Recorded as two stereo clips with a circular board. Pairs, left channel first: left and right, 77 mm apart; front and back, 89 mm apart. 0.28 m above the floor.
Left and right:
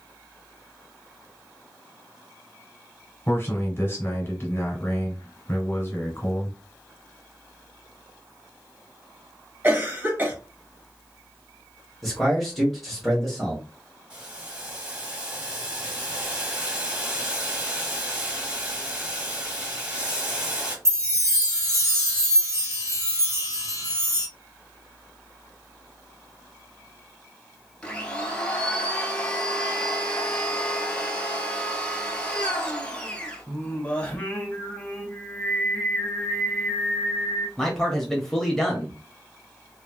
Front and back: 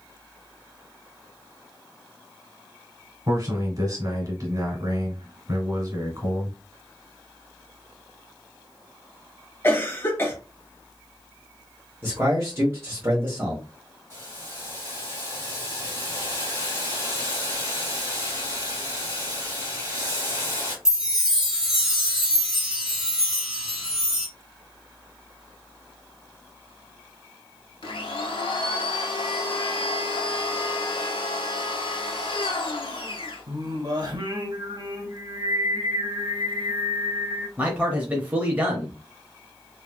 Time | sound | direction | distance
3.3 | a man speaking | 145° left | 1.7 m
9.6 | a cough | 45° right | 1.3 m
12.0 | a man speaking | straight behind | 1.4 m
14.1 | boiling | 155° right | 2 m
20.9 | a chime | 95° right | 1.3 m
27.8 | a blender | 15° left | 0.8 m
33.5 | singing | 160° left | 0.9 m
37.6 | a man speaking | 160° left | 0.9 m